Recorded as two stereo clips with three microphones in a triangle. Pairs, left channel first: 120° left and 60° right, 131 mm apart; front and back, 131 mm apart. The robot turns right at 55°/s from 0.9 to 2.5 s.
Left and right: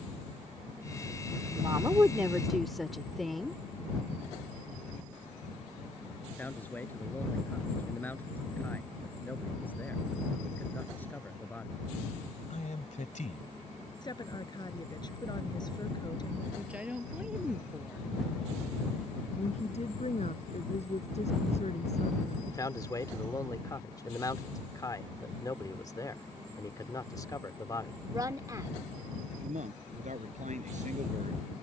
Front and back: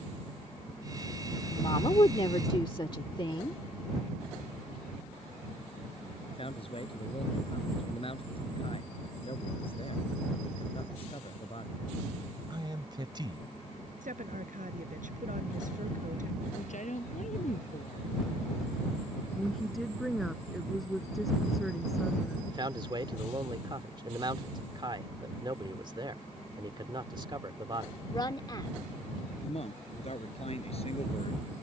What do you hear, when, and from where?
1.5 s a woman speaking: 25° right; by 3.6 s 30° left
6.3 s a man speaking: 45° left
12.5 s a man speaking: 125° left
14.0 s a woman speaking: 175° left
16.5 s a woman speaking: 20° left
19.4 s a woman speaking: 90° left
22.5 s a man speaking: 160° left
28.1 s a woman speaking: 20° right
29.4 s a man speaking: 40° right